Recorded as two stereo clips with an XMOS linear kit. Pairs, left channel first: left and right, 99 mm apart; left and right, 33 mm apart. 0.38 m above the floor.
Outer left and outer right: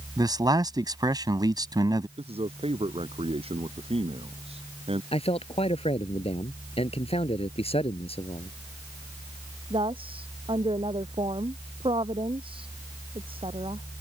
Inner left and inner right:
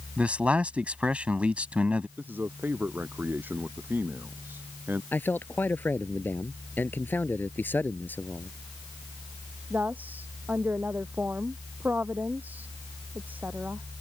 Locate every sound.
0.2 s a man speaking: 40° right (ahead or behind)
2.2 s a man speaking: 80° right
5.1 s a man speaking: 80° left
9.7 s a woman speaking: 65° right (ahead or behind)